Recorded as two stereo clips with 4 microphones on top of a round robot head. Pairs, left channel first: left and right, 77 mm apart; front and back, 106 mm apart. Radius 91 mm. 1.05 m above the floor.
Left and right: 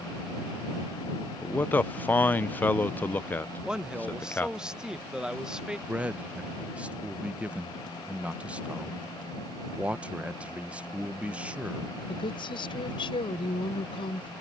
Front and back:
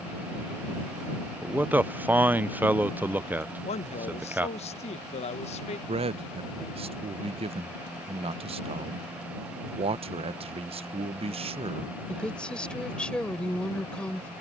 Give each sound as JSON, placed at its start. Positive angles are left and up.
{"t": 1.4, "sound": "a man speaking", "azimuth_deg": 125}
{"t": 3.6, "sound": "a man speaking", "azimuth_deg": -10}
{"t": 5.9, "sound": "a man speaking", "azimuth_deg": -165}
{"t": 12.1, "sound": "a woman speaking", "azimuth_deg": 85}